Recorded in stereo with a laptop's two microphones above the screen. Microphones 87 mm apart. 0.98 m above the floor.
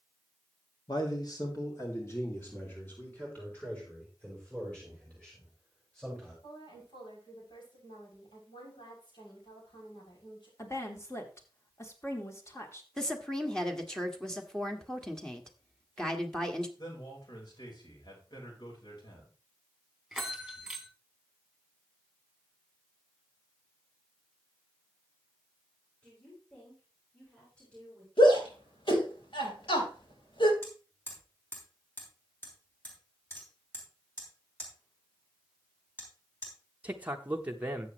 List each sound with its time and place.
0.9 s a man speaking: 55° left (ahead or behind), 1.8 m; by 6.3 s 5° left (ahead or behind), 5.5 m
6.4 s a woman speaking: 65° left (ahead or behind), 7 m
10.6 s a woman speaking: 30° left (ahead or behind), 3 m
13.0 s a woman speaking: 5° left (ahead or behind), 1.7 m
16.8 s a man speaking: 60° left (ahead or behind), 4.5 m
20.1 s a bell: 5° right (ahead or behind), 3.5 m
26.0 s a woman speaking: 15° left (ahead or behind), 5.5 m
28.2 s a shout: 75° left (ahead or behind), 4.5 m
30.6 s hammering: 25° left (ahead or behind), 3 m
36.8 s a man speaking: 15° right (ahead or behind), 0.9 m